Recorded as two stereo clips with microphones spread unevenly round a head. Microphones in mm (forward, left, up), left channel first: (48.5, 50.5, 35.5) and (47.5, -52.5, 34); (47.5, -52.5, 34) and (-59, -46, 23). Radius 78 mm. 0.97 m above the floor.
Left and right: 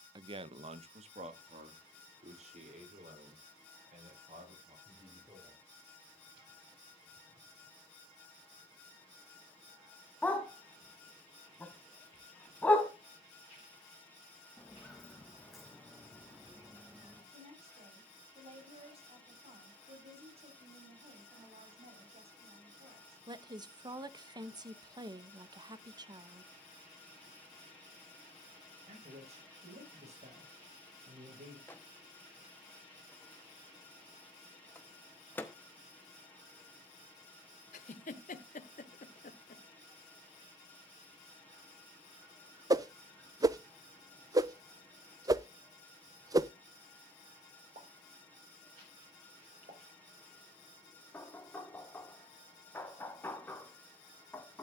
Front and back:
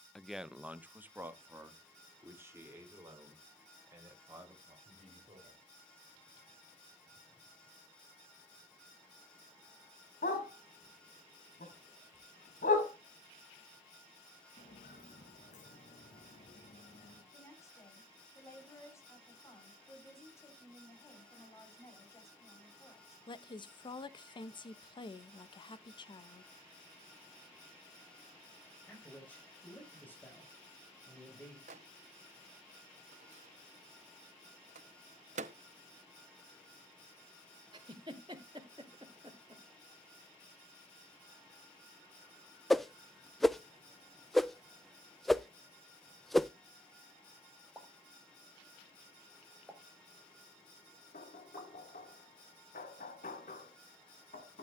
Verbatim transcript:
Again, lunch was brought for her, which she ate alone, and at five o'clock. The next day, the laborers at the farm were busy taking in the hay from a large meadow just beyond the forest. Let his frolic fancy play like a happy child. After which, he lifted the spell, and he obeyed.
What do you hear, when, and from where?
0.1 s a man speaking: 90° right, 0.6 m; by 4.8 s 120° right, 6 m
4.8 s a man speaking: 160° right, 3.5 m
10.2 s a dog barking: 10° left, 4.5 m
14.6 s footsteps: 5° left, 4 m; by 17.2 s 20° right, 4 m
17.3 s a woman speaking: 70° right, 7 m
23.3 s a woman speaking: 45° right, 1.1 m
28.9 s a man speaking: 80° right, 5.5 m
31.7 s a microwave: 165° left, 0.9 m
37.7 s a giggle: 110° left, 1.3 m
42.7 s a whoosh: 100° right, 0.5 m
47.8 s a pop: 100° right, 4.5 m
51.1 s knocking: 20° left, 2 m